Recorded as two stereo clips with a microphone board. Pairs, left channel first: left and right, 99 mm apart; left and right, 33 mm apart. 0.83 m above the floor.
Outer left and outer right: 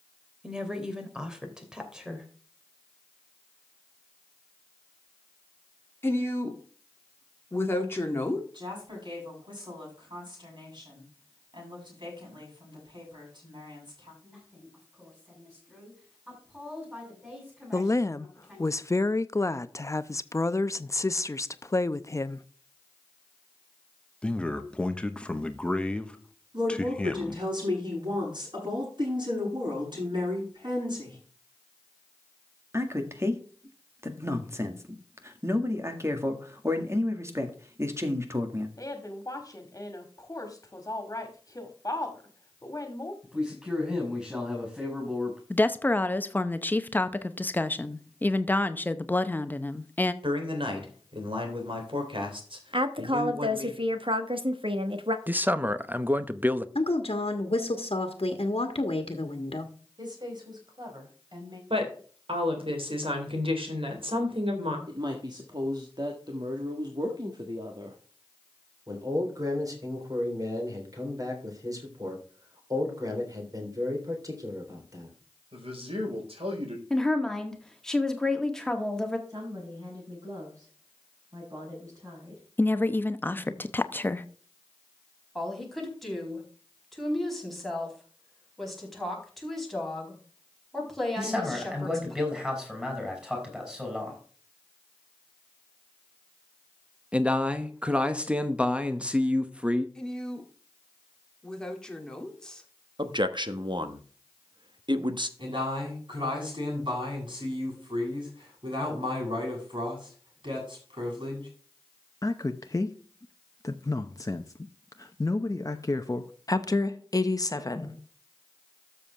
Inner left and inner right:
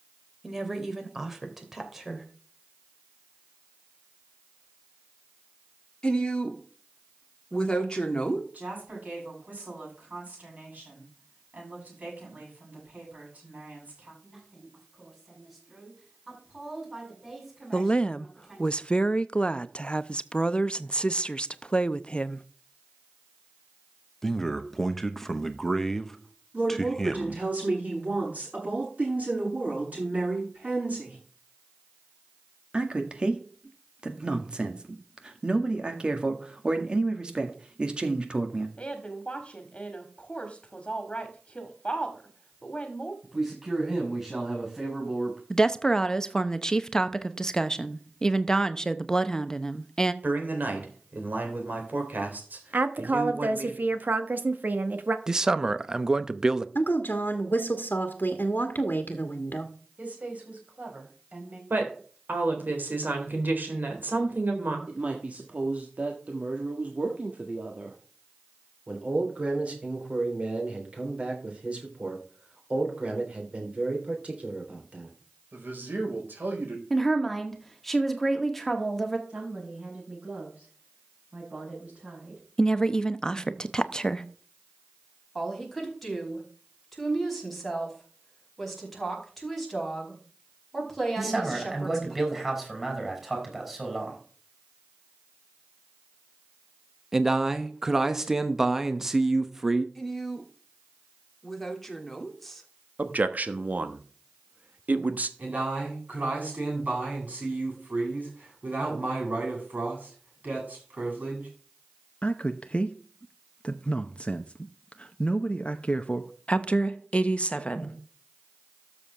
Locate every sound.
0.4 s a woman speaking: 5° right (ahead or behind), 3 m
6.0 s a woman speaking: 25° left (ahead or behind), 1.6 m
8.5 s a woman speaking: 50° right (ahead or behind), 8.5 m
14.2 s a woman speaking: 15° right (ahead or behind), 6.5 m
17.7 s a woman speaking: 30° left (ahead or behind), 0.6 m
24.2 s a man speaking: 10° left (ahead or behind), 0.9 m
26.5 s a woman speaking: 50° right (ahead or behind), 8.5 m
32.7 s a man speaking: 25° right (ahead or behind), 1.9 m
38.8 s a woman speaking: 30° left (ahead or behind), 2 m
43.2 s a man speaking: 10° right (ahead or behind), 6 m
45.5 s a woman speaking: 20° left (ahead or behind), 0.8 m
50.2 s a man speaking: 60° right (ahead or behind), 3 m
52.7 s a woman speaking: 60° right (ahead or behind), 1.2 m
55.3 s a man speaking: 20° right (ahead or behind), 0.7 m
56.8 s a woman speaking: 70° left (ahead or behind), 1.5 m
60.0 s a woman speaking: 45° right (ahead or behind), 4.5 m
61.7 s a woman speaking: 65° right (ahead or behind), 3.5 m
64.9 s a woman speaking: 45° right (ahead or behind), 1.5 m
68.9 s a man speaking: 40° right (ahead or behind), 3.5 m
75.5 s a man speaking: 70° right (ahead or behind), 4.5 m
76.9 s a woman speaking: 5° left (ahead or behind), 1.8 m
79.3 s a woman speaking: 40° right (ahead or behind), 7 m
82.6 s a woman speaking: 20° left (ahead or behind), 0.8 m
85.3 s a woman speaking: centre (ahead or behind), 5 m
91.2 s a man speaking: 10° right (ahead or behind), 5.5 m
97.1 s a man speaking: 10° right (ahead or behind), 0.8 m
100.0 s a woman speaking: 10° left (ahead or behind), 2.5 m
103.0 s a man speaking: 50° right (ahead or behind), 1.1 m
105.4 s a man speaking: 55° right (ahead or behind), 8.5 m
112.2 s a man speaking: 35° left (ahead or behind), 0.8 m
116.5 s a woman speaking: 40° left (ahead or behind), 1.1 m